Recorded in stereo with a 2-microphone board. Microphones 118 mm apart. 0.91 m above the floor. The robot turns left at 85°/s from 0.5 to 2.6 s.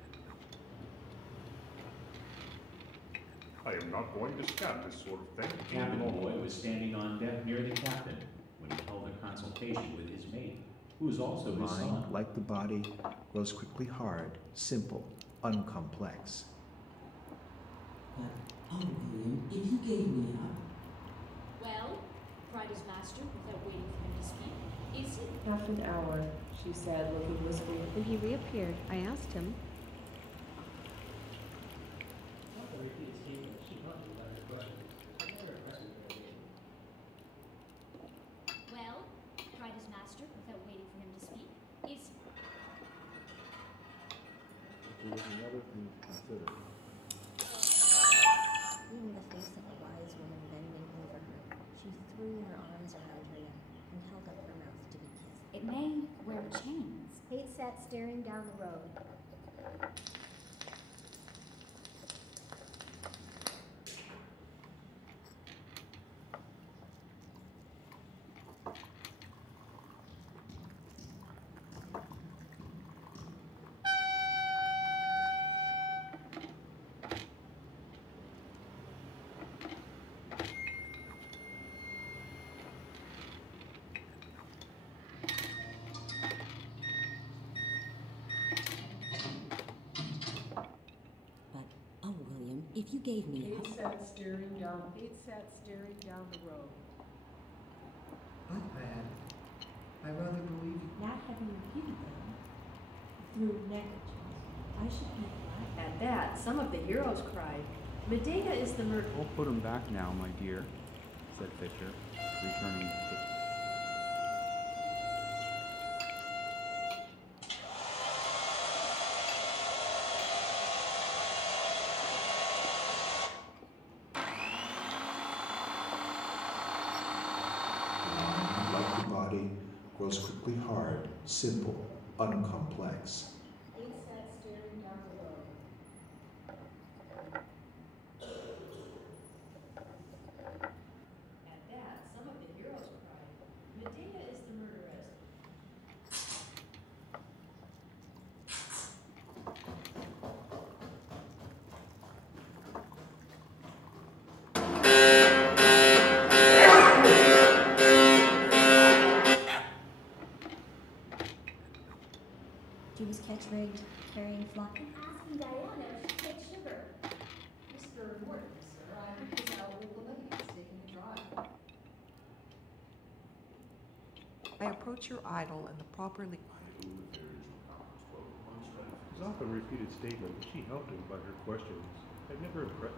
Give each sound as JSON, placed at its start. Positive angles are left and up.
{"t": 3.6, "sound": "a man speaking", "side_deg": 35, "distance_m": 1.3}
{"t": 5.6, "sound": "a man speaking", "side_deg": -30, "distance_m": 1.8}
{"t": 11.5, "sound": "a man speaking", "side_deg": 10, "distance_m": 0.8}
{"t": 18.1, "sound": "a woman speaking", "side_deg": -50, "distance_m": 7.5}
{"t": 21.6, "sound": "a woman speaking", "side_deg": -40, "distance_m": 2.5}
{"t": 25.4, "sound": "a woman speaking", "side_deg": -70, "distance_m": 1.6}
{"t": 27.9, "sound": "a woman speaking", "side_deg": 10, "distance_m": 0.6}
{"t": 32.5, "sound": "a man speaking", "side_deg": -80, "distance_m": 7.0}
{"t": 38.7, "sound": "a woman speaking", "side_deg": 5, "distance_m": 1.6}
{"t": 42.2, "sound": "a rattle", "side_deg": -75, "distance_m": 5.5}
{"t": 44.9, "sound": "a man speaking", "side_deg": 30, "distance_m": 0.7}
{"t": 46.5, "sound": "a camera shutter", "side_deg": -55, "distance_m": 0.7}
{"t": 48.9, "sound": "a woman speaking", "side_deg": -25, "distance_m": 1.0}
{"t": 55.5, "sound": "a woman speaking", "side_deg": 45, "distance_m": 1.3}
{"t": 57.3, "sound": "a woman speaking", "side_deg": -20, "distance_m": 1.3}
{"t": 60.0, "sound": "frying", "side_deg": -40, "distance_m": 0.8}
{"t": 63.9, "sound": "crushing", "side_deg": -40, "distance_m": 6.0}
{"t": 70.1, "sound": "tapping", "side_deg": 20, "distance_m": 7.0}
{"t": 73.8, "sound": "a trumpet", "side_deg": -40, "distance_m": 1.3}
{"t": 80.5, "sound": "a flute", "side_deg": 5, "distance_m": 3.5}
{"t": 85.1, "sound": "a microwave", "side_deg": 50, "distance_m": 1.9}
{"t": 91.5, "sound": "a woman speaking", "side_deg": -50, "distance_m": 0.7}
{"t": 93.4, "sound": "a woman speaking", "side_deg": 10, "distance_m": 4.0}
{"t": 94.9, "sound": "a woman speaking", "side_deg": 15, "distance_m": 1.2}
{"t": 98.5, "sound": "a man speaking", "side_deg": 20, "distance_m": 4.0}
{"t": 101.0, "sound": "a woman speaking", "side_deg": -55, "distance_m": 1.2}
{"t": 105.8, "sound": "a woman speaking", "side_deg": 20, "distance_m": 1.8}
{"t": 109.1, "sound": "a man speaking", "side_deg": 15, "distance_m": 0.6}
{"t": 112.2, "sound": "a violin", "side_deg": 5, "distance_m": 7.0}
{"t": 117.4, "sound": "a hair dryer", "side_deg": 60, "distance_m": 1.3}
{"t": 124.1, "sound": "a blender", "side_deg": -10, "distance_m": 0.6}
{"t": 128.0, "sound": "a man speaking", "side_deg": 60, "distance_m": 1.7}
{"t": 133.7, "sound": "a woman speaking", "side_deg": -55, "distance_m": 6.5}
{"t": 138.2, "sound": "a cough", "side_deg": 65, "distance_m": 2.5}
{"t": 141.4, "sound": "a woman speaking", "side_deg": -75, "distance_m": 4.5}
{"t": 146.1, "sound": "tearing paper", "side_deg": -20, "distance_m": 5.5}
{"t": 149.3, "sound": "running footsteps", "side_deg": 5, "distance_m": 8.0}
{"t": 154.6, "sound": "an alarm", "side_deg": 10, "distance_m": 0.7}
{"t": 159.5, "sound": "a dog barking", "side_deg": -5, "distance_m": 1.1}
{"t": 163.0, "sound": "a woman speaking", "side_deg": 30, "distance_m": 1.5}
{"t": 164.8, "sound": "a woman speaking", "side_deg": 20, "distance_m": 5.5}
{"t": 167.7, "sound": "a woman speaking", "side_deg": -40, "distance_m": 7.5}
{"t": 174.6, "sound": "a woman speaking", "side_deg": 10, "distance_m": 0.7}
{"t": 176.5, "sound": "a man speaking", "side_deg": -70, "distance_m": 5.5}
{"t": 179.1, "sound": "a man speaking", "side_deg": 15, "distance_m": 0.8}